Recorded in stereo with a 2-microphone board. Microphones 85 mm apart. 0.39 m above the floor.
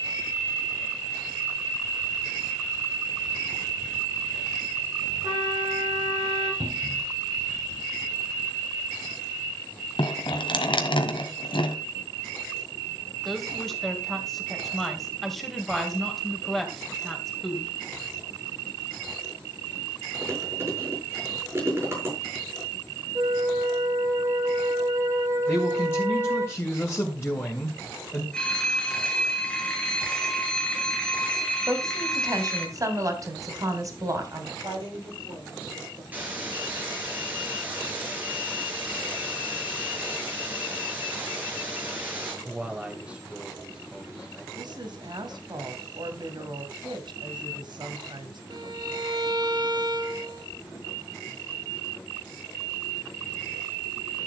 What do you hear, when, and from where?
5.2 s a trumpet: 50° right (ahead or behind), 5.5 m
6.6 s a cupboard door: 50° right (ahead or behind), 1.4 m
10.0 s dripping: 70° left (ahead or behind), 1.6 m
13.2 s a woman speaking: 5° left (ahead or behind), 2.5 m
20.2 s chewing: 30° right (ahead or behind), 8 m
23.1 s a flute: 30° right (ahead or behind), 1.7 m
25.5 s a man speaking: 25° left (ahead or behind), 2.5 m
28.3 s a phone ringing: 10° left (ahead or behind), 3 m
31.7 s a woman speaking: 40° right (ahead or behind), 2.5 m
34.6 s a woman speaking: 70° right (ahead or behind), 7 m
36.1 s a hiss: 20° right (ahead or behind), 4 m
42.4 s a man speaking: 10° right (ahead or behind), 2.5 m
44.5 s a woman speaking: 55° right (ahead or behind), 2.5 m
48.5 s a violin: 55° right (ahead or behind), 1.3 m